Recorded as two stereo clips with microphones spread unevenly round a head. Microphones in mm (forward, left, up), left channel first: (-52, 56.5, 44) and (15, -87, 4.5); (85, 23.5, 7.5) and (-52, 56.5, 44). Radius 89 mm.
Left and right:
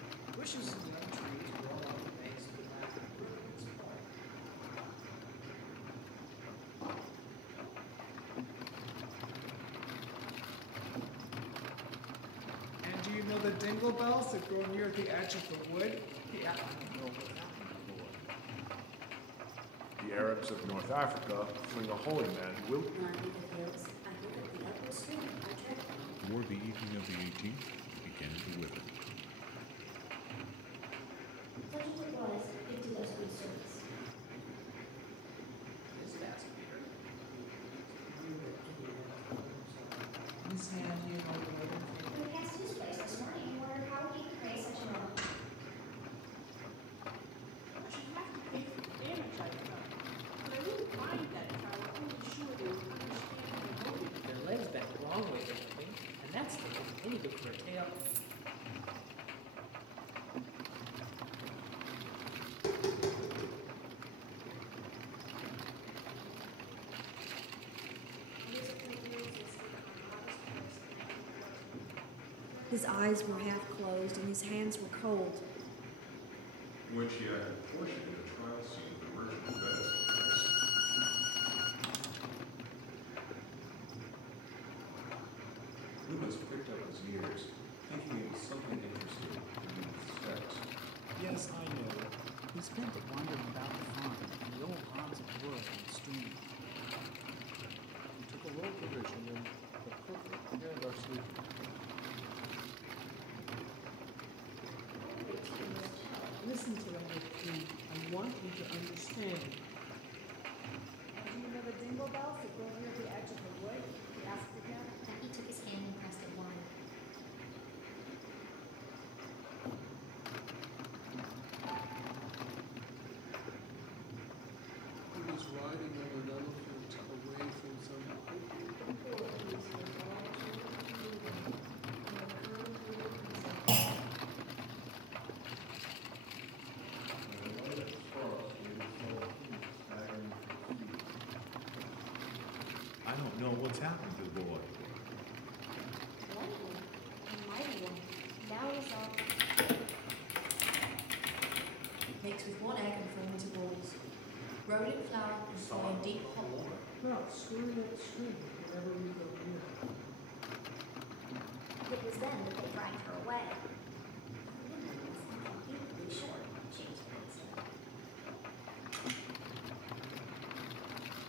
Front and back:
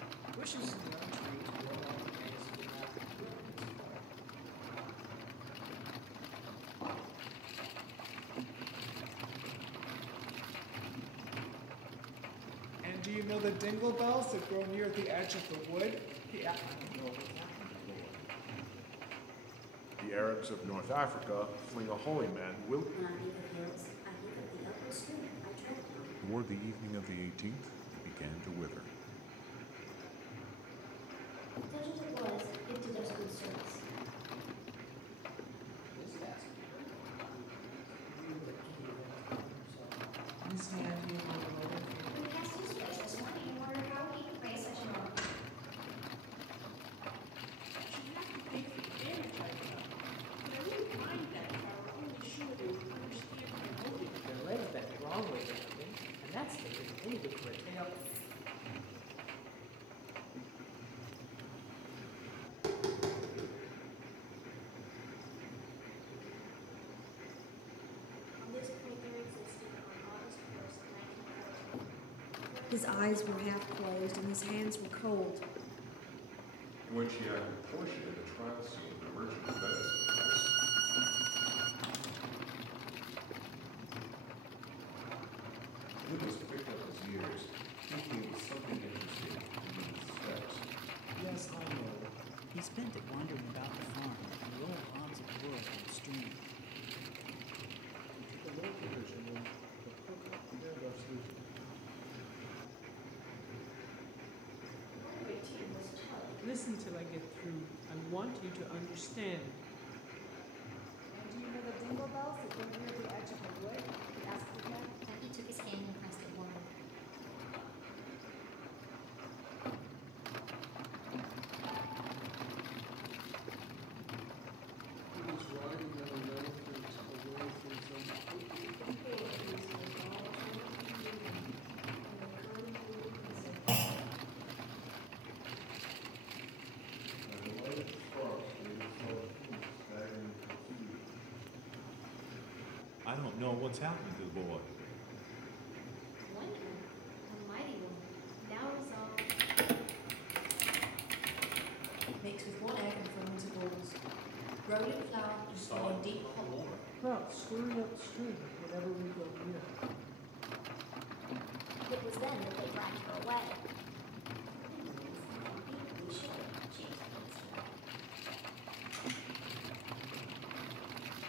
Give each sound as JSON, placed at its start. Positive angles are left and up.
{"t": 0.4, "sound": "a man speaking", "azimuth_deg": 145, "distance_m": 0.9}
{"t": 6.8, "sound": "an explosion", "azimuth_deg": 50, "distance_m": 0.6}
{"t": 12.8, "sound": "a woman speaking", "azimuth_deg": 125, "distance_m": 1.0}
{"t": 16.6, "sound": "a man speaking", "azimuth_deg": 25, "distance_m": 1.2}
{"t": 20.0, "sound": "a man speaking", "azimuth_deg": -5, "distance_m": 0.9}
{"t": 22.9, "sound": "a woman speaking", "azimuth_deg": -15, "distance_m": 3.0}
{"t": 26.2, "sound": "a man speaking", "azimuth_deg": 85, "distance_m": 0.5}
{"t": 31.7, "sound": "a woman speaking", "azimuth_deg": 30, "distance_m": 5.5}
{"t": 35.9, "sound": "a man speaking", "azimuth_deg": -75, "distance_m": 1.2}
{"t": 38.0, "sound": "a man speaking", "azimuth_deg": 10, "distance_m": 2.5}
{"t": 40.4, "sound": "a woman speaking", "azimuth_deg": 155, "distance_m": 3.5}
{"t": 42.1, "sound": "a woman speaking", "azimuth_deg": 5, "distance_m": 6.5}
{"t": 45.2, "sound": "snoring", "azimuth_deg": 50, "distance_m": 3.5}
{"t": 47.8, "sound": "a woman speaking", "azimuth_deg": 10, "distance_m": 2.5}
{"t": 54.2, "sound": "a man speaking", "azimuth_deg": -80, "distance_m": 1.4}
{"t": 58.0, "sound": "keys jangling", "azimuth_deg": -90, "distance_m": 0.8}
{"t": 62.5, "sound": "tapping", "azimuth_deg": 155, "distance_m": 2.0}
{"t": 68.4, "sound": "a woman speaking", "azimuth_deg": 105, "distance_m": 3.5}
{"t": 72.7, "sound": "a woman speaking", "azimuth_deg": -30, "distance_m": 0.8}
{"t": 76.9, "sound": "a man speaking", "azimuth_deg": 95, "distance_m": 4.0}
{"t": 79.5, "sound": "a violin", "azimuth_deg": 160, "distance_m": 0.6}
{"t": 81.8, "sound": "a dropped coin", "azimuth_deg": -45, "distance_m": 0.6}
{"t": 86.1, "sound": "a man speaking", "azimuth_deg": -10, "distance_m": 1.9}
{"t": 91.2, "sound": "a man speaking", "azimuth_deg": -65, "distance_m": 1.2}
{"t": 92.5, "sound": "a man speaking", "azimuth_deg": -10, "distance_m": 0.6}
{"t": 98.2, "sound": "a man speaking", "azimuth_deg": -150, "distance_m": 1.2}
{"t": 104.9, "sound": "a woman speaking", "azimuth_deg": 0, "distance_m": 5.5}
{"t": 106.4, "sound": "a woman speaking", "azimuth_deg": 40, "distance_m": 0.9}
{"t": 111.1, "sound": "a woman speaking", "azimuth_deg": 20, "distance_m": 1.1}
{"t": 115.1, "sound": "a woman speaking", "azimuth_deg": 145, "distance_m": 1.5}
{"t": 121.7, "sound": "a piano", "azimuth_deg": 155, "distance_m": 3.0}
{"t": 125.1, "sound": "a woman speaking", "azimuth_deg": -125, "distance_m": 2.0}
{"t": 128.8, "sound": "a woman speaking", "azimuth_deg": 30, "distance_m": 2.5}
{"t": 133.7, "sound": "a clunk", "azimuth_deg": -105, "distance_m": 1.2}
{"t": 137.3, "sound": "a man speaking", "azimuth_deg": 15, "distance_m": 4.0}
{"t": 143.1, "sound": "a man speaking", "azimuth_deg": 130, "distance_m": 1.0}
{"t": 146.3, "sound": "a woman speaking", "azimuth_deg": -170, "distance_m": 2.0}
{"t": 149.2, "sound": "typing on a keyboard", "azimuth_deg": 140, "distance_m": 0.7}
{"t": 152.2, "sound": "a woman speaking", "azimuth_deg": -35, "distance_m": 2.0}
{"t": 155.5, "sound": "a man speaking", "azimuth_deg": 30, "distance_m": 2.5}
{"t": 157.0, "sound": "a woman speaking", "azimuth_deg": 80, "distance_m": 1.1}
{"t": 161.9, "sound": "a woman speaking", "azimuth_deg": 35, "distance_m": 1.6}
{"t": 164.4, "sound": "a woman speaking", "azimuth_deg": -165, "distance_m": 5.0}
{"t": 168.9, "sound": "a camera shutter", "azimuth_deg": -45, "distance_m": 2.0}